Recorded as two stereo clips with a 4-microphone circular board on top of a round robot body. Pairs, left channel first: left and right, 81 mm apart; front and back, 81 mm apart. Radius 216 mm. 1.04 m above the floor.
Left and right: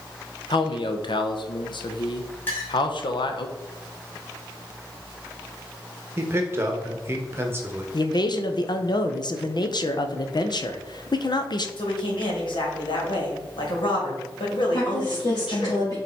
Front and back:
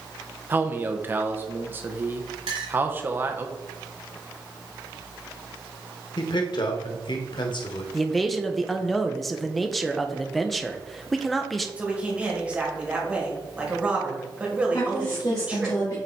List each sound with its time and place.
0.5 s a man speaking: 115° left, 0.9 m
2.5 s a clink: 155° left, 2 m
6.2 s a man speaking: 30° right, 1.3 m
7.9 s a man speaking: 90° left, 1.1 m
11.8 s a man speaking: 105° left, 3 m
14.7 s a woman speaking: 50° left, 2 m